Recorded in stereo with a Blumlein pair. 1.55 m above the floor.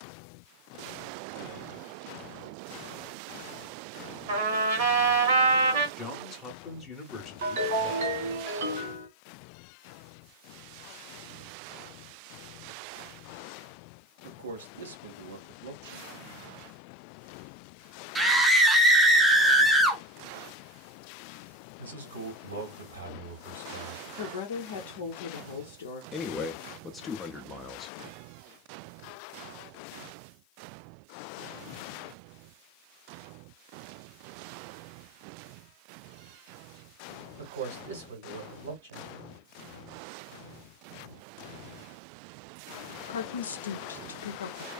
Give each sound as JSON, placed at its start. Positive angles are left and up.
{"t": 4.3, "sound": "a trumpet", "azimuth_deg": -55, "distance_m": 1.1}
{"t": 6.0, "sound": "a man speaking", "azimuth_deg": 10, "distance_m": 0.9}
{"t": 7.4, "sound": "a ringtone", "azimuth_deg": -65, "distance_m": 1.5}
{"t": 14.2, "sound": "a man speaking", "azimuth_deg": -65, "distance_m": 0.7}
{"t": 18.1, "sound": "a scream", "azimuth_deg": -10, "distance_m": 0.7}
{"t": 21.8, "sound": "a man speaking", "azimuth_deg": -65, "distance_m": 1.4}
{"t": 24.2, "sound": "a woman speaking", "azimuth_deg": 60, "distance_m": 0.5}
{"t": 26.1, "sound": "a man speaking", "azimuth_deg": 15, "distance_m": 0.5}
{"t": 37.4, "sound": "a man speaking", "azimuth_deg": -65, "distance_m": 1.3}
{"t": 43.1, "sound": "a woman speaking", "azimuth_deg": 70, "distance_m": 0.6}